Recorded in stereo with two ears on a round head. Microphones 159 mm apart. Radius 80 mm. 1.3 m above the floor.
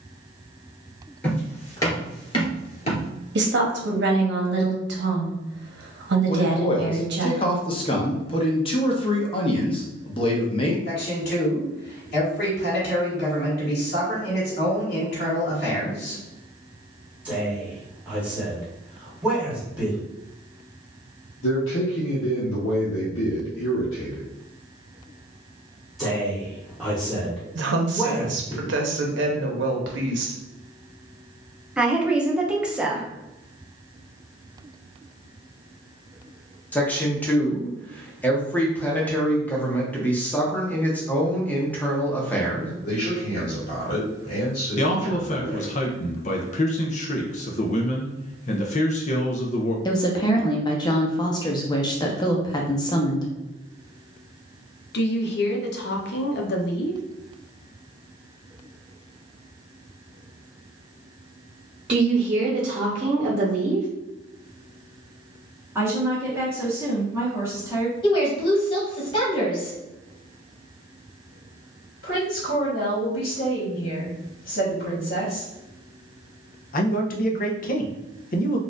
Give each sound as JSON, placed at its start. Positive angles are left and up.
{"t": 1.2, "sound": "footsteps", "side_deg": 10, "distance_m": 1.5}
{"t": 3.4, "sound": "a woman speaking", "side_deg": -70, "distance_m": 1.0}
{"t": 6.3, "sound": "a man speaking", "side_deg": 30, "distance_m": 0.8}
{"t": 10.8, "sound": "a man speaking", "side_deg": 60, "distance_m": 2.0}
{"t": 17.2, "sound": "a man speaking", "side_deg": -5, "distance_m": 1.9}
{"t": 21.4, "sound": "a man speaking", "side_deg": 80, "distance_m": 0.8}
{"t": 26.0, "sound": "a man speaking", "side_deg": 0, "distance_m": 1.1}
{"t": 27.6, "sound": "a woman speaking", "side_deg": -75, "distance_m": 1.0}
{"t": 31.8, "sound": "a woman speaking", "side_deg": -5, "distance_m": 0.7}
{"t": 36.7, "sound": "a man speaking", "side_deg": 10, "distance_m": 0.8}
{"t": 42.8, "sound": "a man speaking", "side_deg": 55, "distance_m": 1.9}
{"t": 44.8, "sound": "a man speaking", "side_deg": 40, "distance_m": 0.6}
{"t": 49.9, "sound": "a woman speaking", "side_deg": 25, "distance_m": 0.7}
{"t": 54.9, "sound": "a woman speaking", "side_deg": 60, "distance_m": 0.7}
{"t": 61.9, "sound": "a woman speaking", "side_deg": -30, "distance_m": 0.8}
{"t": 65.8, "sound": "a woman speaking", "side_deg": -15, "distance_m": 1.4}
{"t": 68.0, "sound": "a woman speaking", "side_deg": 25, "distance_m": 1.1}
{"t": 72.0, "sound": "a woman speaking", "side_deg": 75, "distance_m": 1.5}
{"t": 76.7, "sound": "a man speaking", "side_deg": 50, "distance_m": 0.6}